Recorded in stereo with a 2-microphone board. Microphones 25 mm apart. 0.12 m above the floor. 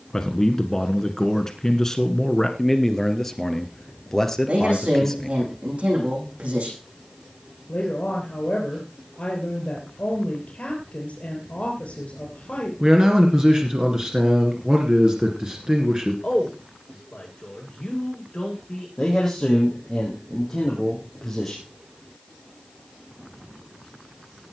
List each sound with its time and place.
0.1 s a man speaking: 20° left (ahead or behind), 1.2 m
2.6 s a man speaking: 15° left (ahead or behind), 1.8 m
4.5 s a man speaking: 70° right (ahead or behind), 8 m
7.7 s a woman speaking: 60° left (ahead or behind), 3.5 m
12.8 s a man speaking: 30° right (ahead or behind), 1.9 m
16.2 s a man speaking: 35° left (ahead or behind), 8.5 m
19.0 s a man speaking: 20° left (ahead or behind), 4.5 m